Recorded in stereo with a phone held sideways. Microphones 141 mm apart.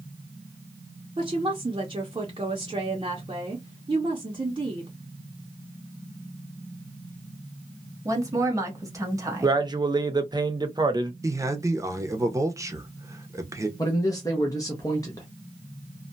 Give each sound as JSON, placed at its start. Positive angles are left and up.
{"t": 1.2, "sound": "a woman speaking", "side_deg": -35, "distance_m": 0.6}
{"t": 8.1, "sound": "a woman speaking", "side_deg": -25, "distance_m": 1.0}
{"t": 9.4, "sound": "a man speaking", "side_deg": -30, "distance_m": 0.6}
{"t": 11.2, "sound": "a man speaking", "side_deg": -20, "distance_m": 0.6}
{"t": 13.8, "sound": "a man speaking", "side_deg": 25, "distance_m": 0.7}